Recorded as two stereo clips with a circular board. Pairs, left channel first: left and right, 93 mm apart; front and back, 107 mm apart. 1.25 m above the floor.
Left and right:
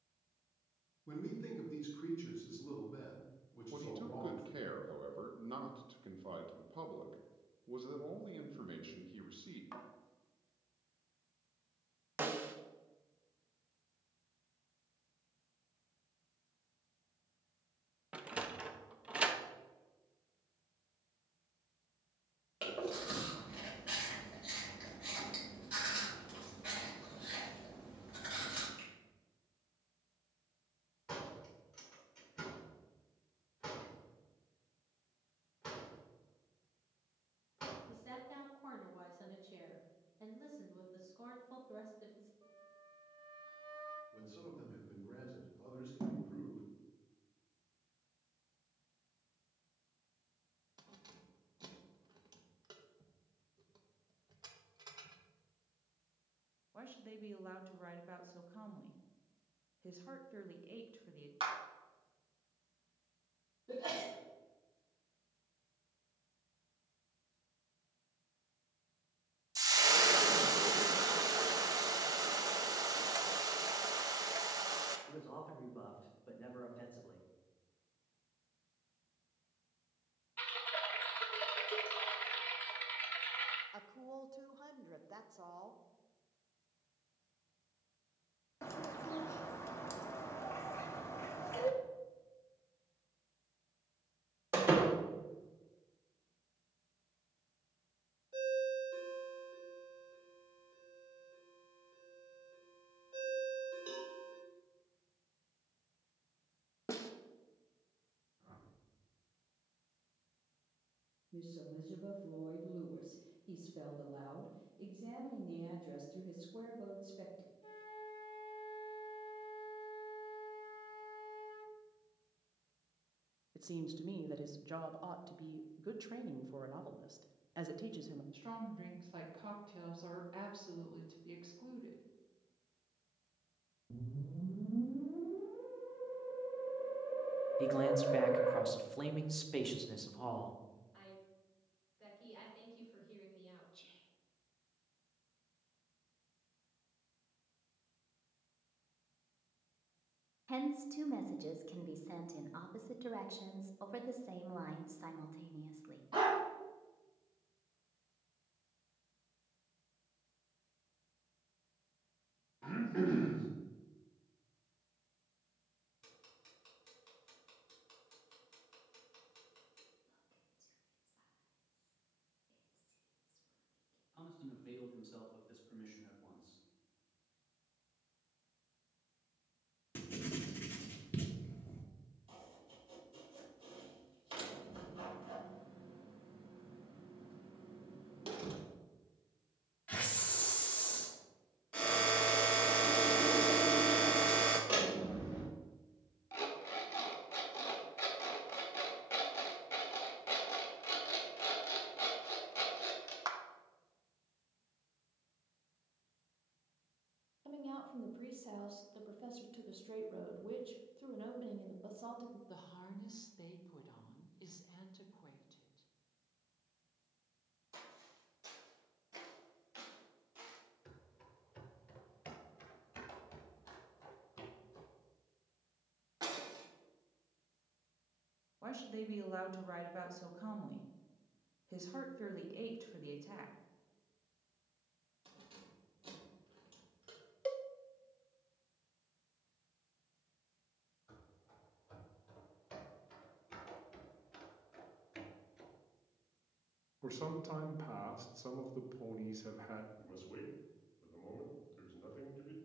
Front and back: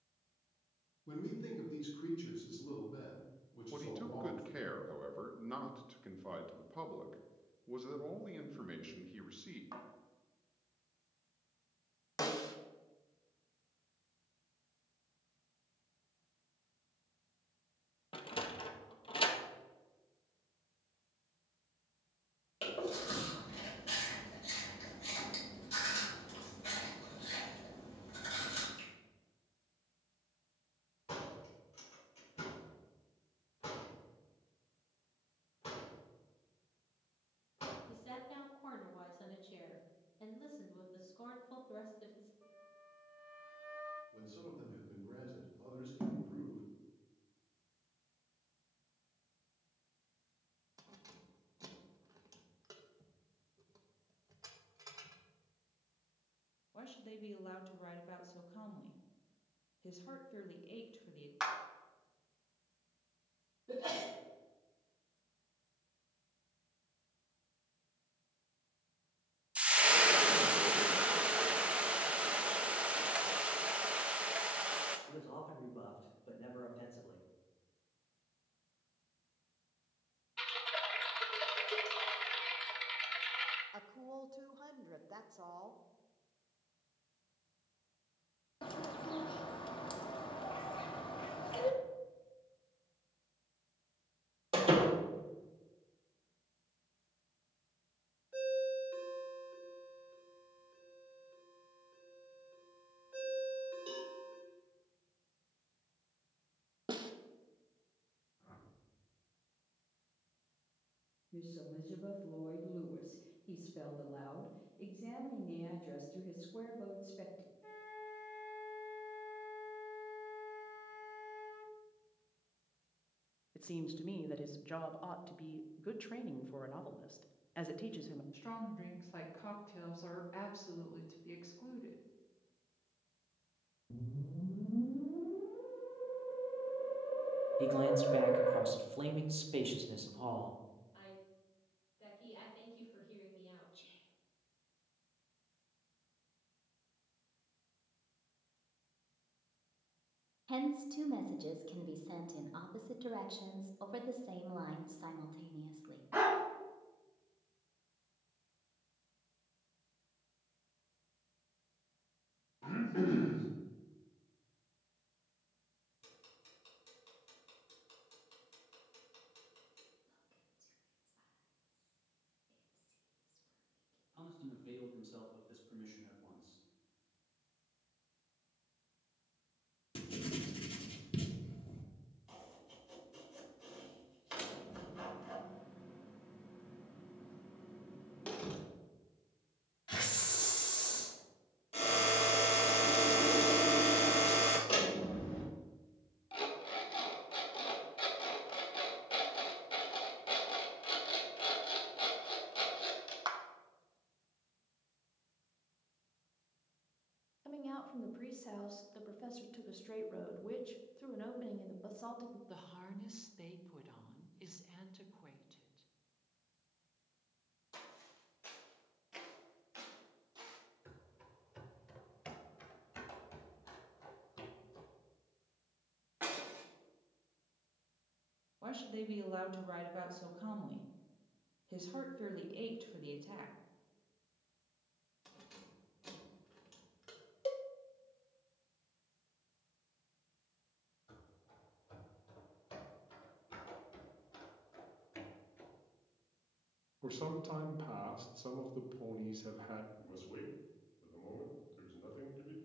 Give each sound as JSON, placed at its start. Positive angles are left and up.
{"t": 1.1, "sound": "a man speaking", "azimuth_deg": 25, "distance_m": 3.0}
{"t": 3.7, "sound": "a man speaking", "azimuth_deg": -100, "distance_m": 1.0}
{"t": 9.7, "sound": "a thud", "azimuth_deg": 170, "distance_m": 1.4}
{"t": 12.2, "sound": "a snare drum", "azimuth_deg": -35, "distance_m": 0.7}
{"t": 18.1, "sound": "a sliding door", "azimuth_deg": -15, "distance_m": 0.6}
{"t": 22.6, "sound": "chewing", "azimuth_deg": -15, "distance_m": 3.0}
{"t": 28.8, "sound": "a finger snap", "azimuth_deg": -150, "distance_m": 3.0}
{"t": 31.1, "sound": "a door slam", "azimuth_deg": 5, "distance_m": 3.5}
{"t": 37.9, "sound": "a woman speaking", "azimuth_deg": -30, "distance_m": 1.6}
{"t": 42.4, "sound": "a flute", "azimuth_deg": -110, "distance_m": 1.1}
{"t": 44.1, "sound": "a man speaking", "azimuth_deg": -160, "distance_m": 2.0}
{"t": 46.0, "sound": "a thud", "azimuth_deg": -110, "distance_m": 1.6}
{"t": 50.8, "sound": "keys jangling", "azimuth_deg": -125, "distance_m": 0.7}
{"t": 56.7, "sound": "a woman speaking", "azimuth_deg": -20, "distance_m": 0.9}
{"t": 61.4, "sound": "a clap", "azimuth_deg": -100, "distance_m": 1.8}
{"t": 63.7, "sound": "a sneeze", "azimuth_deg": -130, "distance_m": 3.5}
{"t": 69.5, "sound": "frying", "azimuth_deg": -110, "distance_m": 0.6}
{"t": 75.1, "sound": "a man speaking", "azimuth_deg": 20, "distance_m": 1.5}
{"t": 80.4, "sound": "typing on a keyboard", "azimuth_deg": 80, "distance_m": 0.8}
{"t": 83.7, "sound": "a woman speaking", "azimuth_deg": -130, "distance_m": 0.6}
{"t": 88.6, "sound": "a bird", "azimuth_deg": 30, "distance_m": 0.6}
{"t": 94.5, "sound": "a door slam", "azimuth_deg": -155, "distance_m": 1.6}
{"t": 98.3, "sound": "a ringtone", "azimuth_deg": -110, "distance_m": 1.7}
{"t": 103.9, "sound": "a cowbell", "azimuth_deg": -165, "distance_m": 1.8}
{"t": 106.9, "sound": "a snare drum", "azimuth_deg": 140, "distance_m": 0.5}
{"t": 108.4, "sound": "a whoosh", "azimuth_deg": -55, "distance_m": 1.1}
{"t": 111.3, "sound": "a woman speaking", "azimuth_deg": -75, "distance_m": 1.0}
{"t": 117.6, "sound": "a flute", "azimuth_deg": 70, "distance_m": 0.8}
{"t": 123.5, "sound": "a woman speaking", "azimuth_deg": -75, "distance_m": 0.6}
{"t": 128.3, "sound": "a woman speaking", "azimuth_deg": -65, "distance_m": 1.5}
{"t": 133.9, "sound": "a whoosh", "azimuth_deg": -20, "distance_m": 1.4}
{"t": 137.6, "sound": "a man speaking", "azimuth_deg": 175, "distance_m": 0.9}
{"t": 140.9, "sound": "a woman speaking", "azimuth_deg": 5, "distance_m": 3.5}
{"t": 143.7, "sound": "whispering", "azimuth_deg": 5, "distance_m": 1.3}
{"t": 150.5, "sound": "a woman speaking", "azimuth_deg": -145, "distance_m": 0.9}
{"t": 156.1, "sound": "a dog barking", "azimuth_deg": -115, "distance_m": 2.5}
{"t": 162.6, "sound": "throat clearing", "azimuth_deg": 15, "distance_m": 2.0}
{"t": 166.0, "sound": "ticking", "azimuth_deg": 10, "distance_m": 3.5}
{"t": 170.1, "sound": "whispering", "azimuth_deg": -135, "distance_m": 2.0}
{"t": 174.1, "sound": "a man speaking", "azimuth_deg": -170, "distance_m": 3.0}
{"t": 179.9, "sound": "writing", "azimuth_deg": 25, "distance_m": 0.9}
{"t": 182.3, "sound": "chopping", "azimuth_deg": -100, "distance_m": 2.5}
{"t": 184.4, "sound": "a door slam", "azimuth_deg": -80, "distance_m": 1.7}
{"t": 189.9, "sound": "a hiss", "azimuth_deg": 25, "distance_m": 1.1}
{"t": 191.7, "sound": "a drill", "azimuth_deg": 15, "distance_m": 1.2}
{"t": 194.7, "sound": "a door slam", "azimuth_deg": -20, "distance_m": 3.5}
{"t": 196.3, "sound": "an alarm clock", "azimuth_deg": 30, "distance_m": 1.2}
{"t": 203.2, "sound": "a clap", "azimuth_deg": -140, "distance_m": 0.7}
{"t": 207.4, "sound": "a woman speaking", "azimuth_deg": -85, "distance_m": 1.1}
{"t": 212.5, "sound": "a woman speaking", "azimuth_deg": 95, "distance_m": 0.7}
{"t": 217.7, "sound": "footsteps", "azimuth_deg": -45, "distance_m": 2.0}
{"t": 220.8, "sound": "running footsteps", "azimuth_deg": 165, "distance_m": 1.3}
{"t": 226.2, "sound": "breaking glass", "azimuth_deg": -115, "distance_m": 1.2}
{"t": 228.6, "sound": "a woman speaking", "azimuth_deg": -145, "distance_m": 1.0}
{"t": 235.2, "sound": "keys jangling", "azimuth_deg": -95, "distance_m": 1.7}
{"t": 237.4, "sound": "a cowbell", "azimuth_deg": 15, "distance_m": 0.6}
{"t": 241.1, "sound": "running footsteps", "azimuth_deg": 15, "distance_m": 3.0}
{"t": 247.0, "sound": "a man speaking", "azimuth_deg": -145, "distance_m": 0.9}
{"t": 249.9, "sound": "a man speaking", "azimuth_deg": 20, "distance_m": 2.5}